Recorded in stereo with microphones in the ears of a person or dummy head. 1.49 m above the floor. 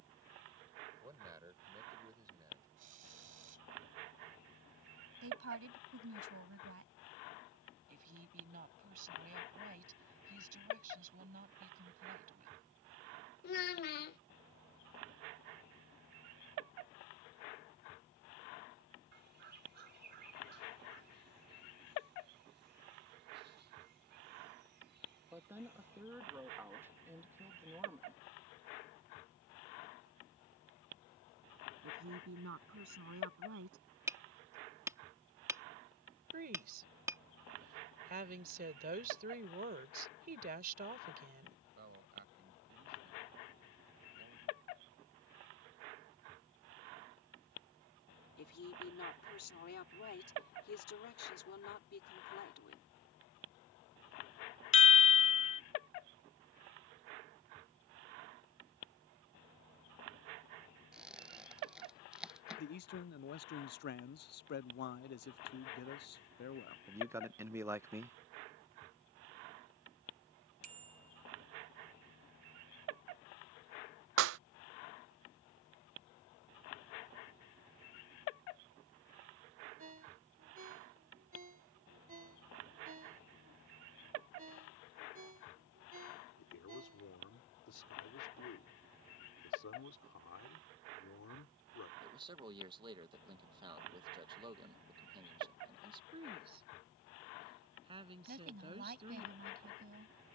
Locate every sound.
1.0 s a man speaking: 15° right (ahead or behind)
2.8 s a hiss: 40° right (ahead or behind)
5.2 s a woman speaking: 75° right (ahead or behind)
7.9 s a woman speaking: 40° right (ahead or behind)
13.4 s a child speaking: 60° left (ahead or behind)
19.1 s a bird: 60° right (ahead or behind)
25.3 s a woman speaking: 10° right (ahead or behind)
31.8 s a woman speaking: 75° right (ahead or behind)
34.1 s hammering: 20° right (ahead or behind)
36.3 s a woman speaking: 45° right (ahead or behind)
41.6 s a man speaking: 50° right (ahead or behind)
48.4 s a woman speaking: 50° left (ahead or behind)
54.7 s a chime: 30° left (ahead or behind)
60.9 s a squeak: centre (ahead or behind)
62.6 s a man speaking: 50° left (ahead or behind)
66.9 s a man speaking: 20° right (ahead or behind)
70.6 s a bicycle bell: 45° right (ahead or behind)
74.2 s a clap: 75° right (ahead or behind)
79.8 s a ringtone: 50° right (ahead or behind)
86.4 s a man speaking: 85° left
92.0 s a man speaking: 20° right (ahead or behind)
96.1 s a woman speaking: 25° right (ahead or behind)
98.3 s a woman speaking: 45° right (ahead or behind)